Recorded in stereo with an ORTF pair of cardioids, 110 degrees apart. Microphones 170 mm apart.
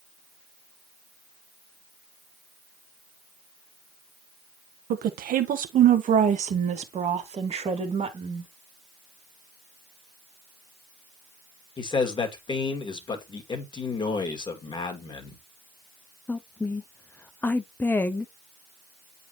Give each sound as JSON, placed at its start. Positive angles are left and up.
{"t": 4.9, "sound": "a woman speaking", "azimuth_deg": -65, "distance_m": 1.2}
{"t": 11.8, "sound": "a man speaking", "azimuth_deg": 25, "distance_m": 2.5}
{"t": 16.3, "sound": "a woman speaking", "azimuth_deg": 10, "distance_m": 0.6}